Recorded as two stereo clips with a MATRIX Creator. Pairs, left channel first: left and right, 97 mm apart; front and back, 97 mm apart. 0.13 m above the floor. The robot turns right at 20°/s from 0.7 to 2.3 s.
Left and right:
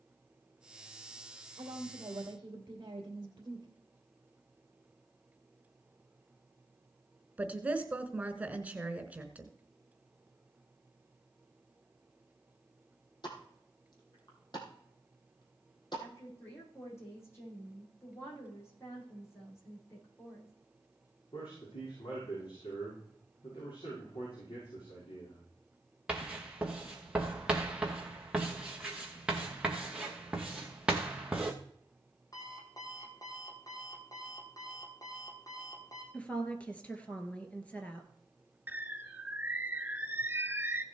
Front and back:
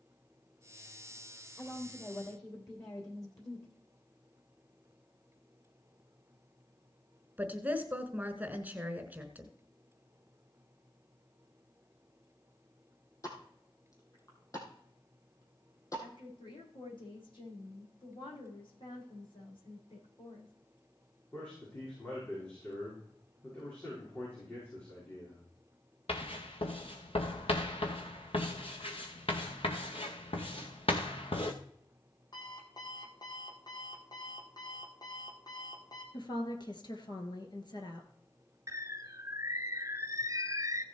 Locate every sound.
1.6 s a woman speaking: 60° right, 3 m; by 3.7 s 45° right, 3 m
7.4 s a woman speaking: 140° right, 1.3 m
13.2 s a pop: 55° left, 3.5 m
16.0 s a woman speaking: 30° left, 6.5 m
21.3 s a man speaking: 65° left, 6.5 m
26.1 s writing: 10° right, 2 m
32.3 s an alarm clock: 40° left, 2.5 m
36.1 s a woman speaking: 15° left, 2 m
38.7 s a bird: 150° right, 1.0 m